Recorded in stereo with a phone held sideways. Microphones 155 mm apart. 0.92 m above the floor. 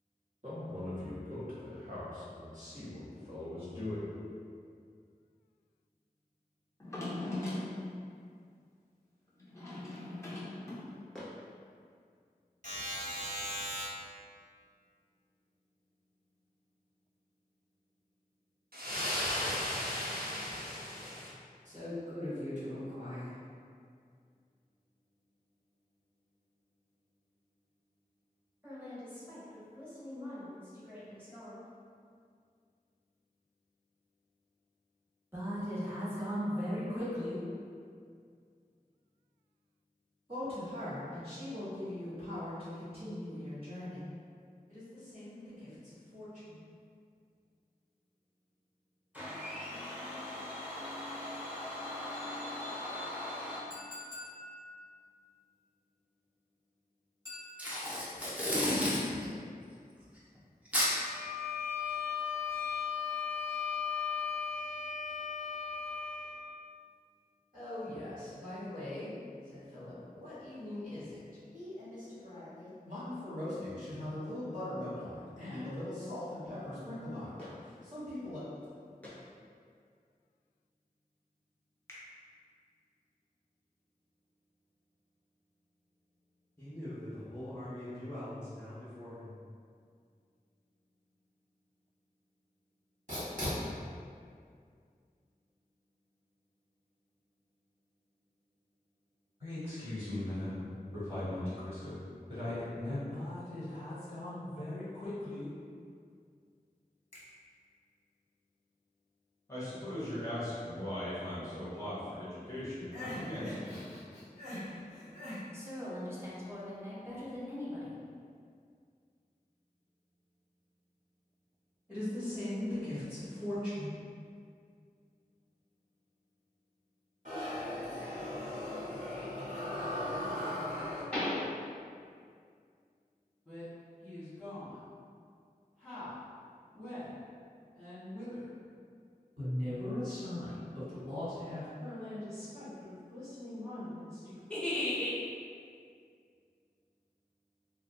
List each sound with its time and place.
0.4 s a man speaking: 50° right (ahead or behind), 1.1 m; by 4.1 s 30° right (ahead or behind), 1.5 m
6.8 s a drawer: 20° left (ahead or behind), 0.5 m
11.2 s footsteps: centre (ahead or behind), 0.9 m
12.6 s a buzzer: 55° right (ahead or behind), 1.6 m
18.7 s a splash: 75° right (ahead or behind), 0.5 m
21.6 s a man speaking: 50° right (ahead or behind), 1.4 m
28.6 s a woman speaking: 15° right (ahead or behind), 1.3 m
35.3 s a man speaking: 15° right (ahead or behind), 1.0 m
40.3 s a woman speaking: 40° right (ahead or behind), 1.4 m
44.7 s a woman speaking: 55° right (ahead or behind), 1.6 m
49.1 s a blender: 10° right (ahead or behind), 0.7 m
53.7 s a clink: 20° right (ahead or behind), 1.2 m
57.6 s tape being pulled: 10° right (ahead or behind), 0.6 m
61.0 s a violin: 40° right (ahead or behind), 1.5 m
67.5 s a woman speaking: 55° right (ahead or behind), 1.1 m
71.5 s a woman speaking: 55° right (ahead or behind), 1.5 m
72.8 s a man speaking: 55° right (ahead or behind), 1.7 m
77.4 s footsteps: 10° left (ahead or behind), 1.2 m
81.9 s a finger snap: 15° left (ahead or behind), 0.6 m
86.6 s a man speaking: 20° left (ahead or behind), 0.7 m
93.1 s writing: 55° right (ahead or behind), 1.6 m
99.4 s a man speaking: 30° right (ahead or behind), 1.4 m
103.1 s a man speaking: 45° left (ahead or behind), 0.5 m
107.1 s a finger snap: 45° left (ahead or behind), 0.9 m
109.5 s a man speaking: 20° left (ahead or behind), 0.9 m
112.9 s crying: 45° right (ahead or behind), 1.2 m
115.5 s a woman speaking: 15° right (ahead or behind), 0.6 m
121.9 s a woman speaking: 5° right (ahead or behind), 1.0 m
127.2 s a zipper: 55° right (ahead or behind), 1.8 m
131.1 s a pop: 5° left (ahead or behind), 0.8 m
133.4 s a woman speaking: 5° left (ahead or behind), 1.2 m
139.4 s a man speaking: 60° right (ahead or behind), 1.7 m
141.8 s a woman speaking: 20° right (ahead or behind), 0.8 m
144.5 s a giggle: 5° left (ahead or behind), 0.6 m